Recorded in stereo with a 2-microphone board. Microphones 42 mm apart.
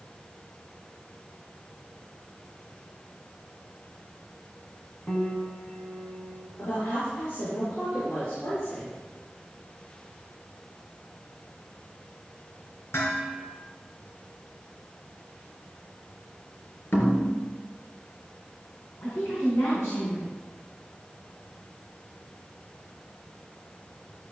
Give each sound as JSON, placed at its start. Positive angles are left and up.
{"t": 5.1, "sound": "a piano", "side_deg": 25, "distance_m": 3.0}
{"t": 6.6, "sound": "a woman speaking", "side_deg": 55, "distance_m": 7.0}
{"t": 12.9, "sound": "dishes clattering", "side_deg": 85, "distance_m": 5.0}
{"t": 16.9, "sound": "knocking", "side_deg": 60, "distance_m": 4.5}
{"t": 19.0, "sound": "a woman speaking", "side_deg": 70, "distance_m": 4.5}